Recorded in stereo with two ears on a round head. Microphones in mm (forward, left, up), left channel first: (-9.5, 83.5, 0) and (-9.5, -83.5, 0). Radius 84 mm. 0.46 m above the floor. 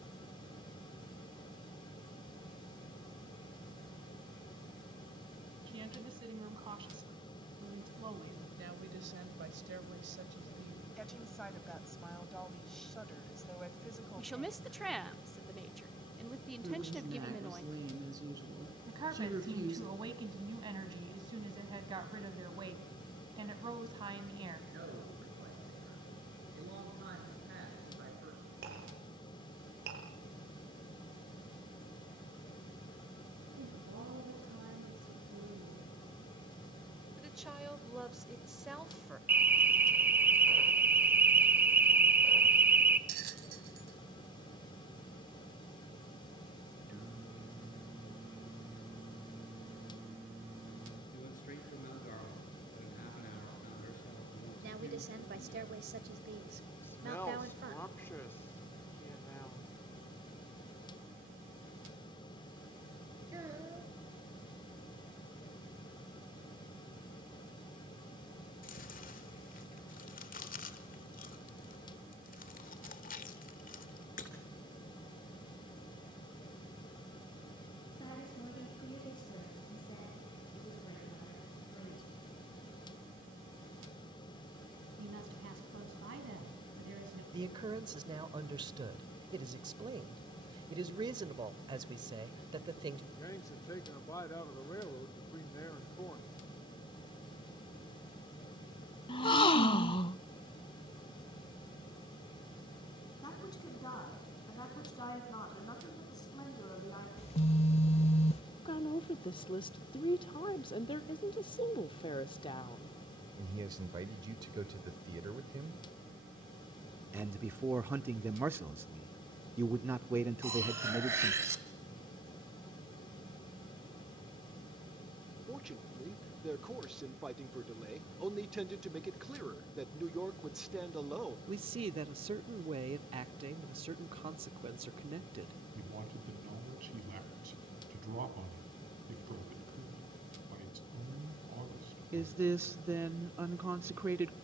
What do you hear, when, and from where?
5.7 s a woman speaking: 30° right (ahead or behind), 3.5 m
8.6 s a woman speaking: 65° right (ahead or behind), 2.5 m
11.0 s a woman speaking: centre (ahead or behind), 2 m
14.2 s a woman speaking: centre (ahead or behind), 0.8 m
16.6 s a woman speaking: 20° right (ahead or behind), 4.5 m
18.9 s a woman speaking: 25° right (ahead or behind), 3.5 m
24.7 s a man speaking: 60° right (ahead or behind), 7.5 m
28.6 s a clink: 55° right (ahead or behind), 9.5 m
33.6 s a woman speaking: 85° right, 7 m
37.2 s a woman speaking: 5° right (ahead or behind), 1.8 m
39.3 s an alarm: 10° right (ahead or behind), 1.4 m
43.1 s a bell: 50° right (ahead or behind), 1.9 m
46.9 s singing: 10° right (ahead or behind), 2 m
51.1 s a man speaking: 45° left (ahead or behind), 7.5 m
54.6 s a woman speaking: 55° right (ahead or behind), 2 m
56.8 s a woman speaking: 10° left (ahead or behind), 1.4 m
63.3 s a child speaking: 15° right (ahead or behind), 4.5 m
68.6 s chewing: 45° left (ahead or behind), 1.8 m
74.2 s breaking glass: 45° left (ahead or behind), 4 m
78.0 s a woman speaking: 25° left (ahead or behind), 9 m
85.0 s a woman speaking: 75° right (ahead or behind), 4.5 m
87.3 s a man speaking: 25° right (ahead or behind), 1.8 m
93.1 s a man speaking: 20° left (ahead or behind), 0.9 m
99.1 s a gasp: 30° left (ahead or behind), 0.7 m
103.2 s a woman speaking: 20° left (ahead or behind), 4.5 m
107.2 s a phone buzzing: 35° left (ahead or behind), 0.5 m
108.7 s a woman speaking: 25° left (ahead or behind), 0.8 m
113.4 s a man speaking: 25° right (ahead or behind), 1.3 m
117.1 s a man speaking: 10° right (ahead or behind), 0.7 m
120.4 s cutlery clinking: 15° right (ahead or behind), 2 m
125.5 s a man speaking: 5° right (ahead or behind), 0.8 m
131.5 s a man speaking: 30° right (ahead or behind), 0.7 m
135.8 s a man speaking: 45° right (ahead or behind), 4 m
142.1 s a woman speaking: 15° right (ahead or behind), 0.7 m